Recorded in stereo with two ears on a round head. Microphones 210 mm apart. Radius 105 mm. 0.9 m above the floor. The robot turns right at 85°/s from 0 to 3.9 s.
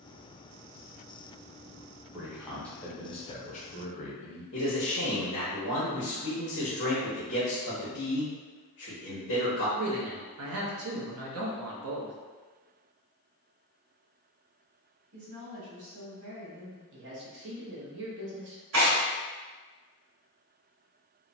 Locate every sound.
2.0 s a man speaking: 40° right, 0.7 m; by 4.4 s 115° left, 0.7 m
4.5 s a man speaking: 50° left (ahead or behind), 0.9 m
9.8 s a man speaking: 65° right (ahead or behind), 0.7 m
15.1 s a woman speaking: 65° right (ahead or behind), 1.4 m
16.9 s a man speaking: 50° right (ahead or behind), 0.7 m
18.7 s tearing paper: 70° right (ahead or behind), 1.3 m